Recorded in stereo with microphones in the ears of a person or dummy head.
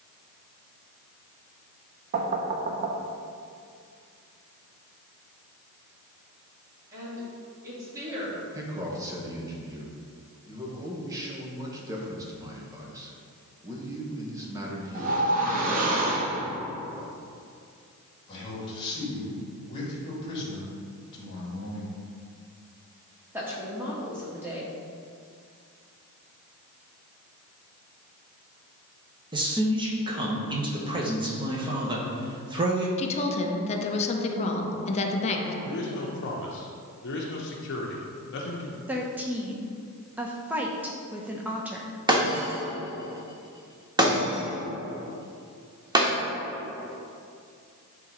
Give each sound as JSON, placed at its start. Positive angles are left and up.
{"t": 2.1, "sound": "knocking", "side_deg": -50, "distance_m": 0.6}
{"t": 6.9, "sound": "a woman speaking", "side_deg": -15, "distance_m": 1.9}
{"t": 8.5, "sound": "a man speaking", "side_deg": -15, "distance_m": 1.2}
{"t": 14.9, "sound": "a whoosh", "side_deg": -45, "distance_m": 1.3}
{"t": 18.3, "sound": "a man speaking", "side_deg": 30, "distance_m": 2.5}
{"t": 23.3, "sound": "a woman speaking", "side_deg": -15, "distance_m": 1.3}
{"t": 29.3, "sound": "a man speaking", "side_deg": -25, "distance_m": 1.0}
{"t": 33.0, "sound": "a woman speaking", "side_deg": 30, "distance_m": 0.6}
{"t": 35.6, "sound": "a man speaking", "side_deg": 55, "distance_m": 0.7}
{"t": 38.9, "sound": "a woman speaking", "side_deg": -10, "distance_m": 0.7}
{"t": 42.1, "sound": "breaking glass", "side_deg": -25, "distance_m": 1.4}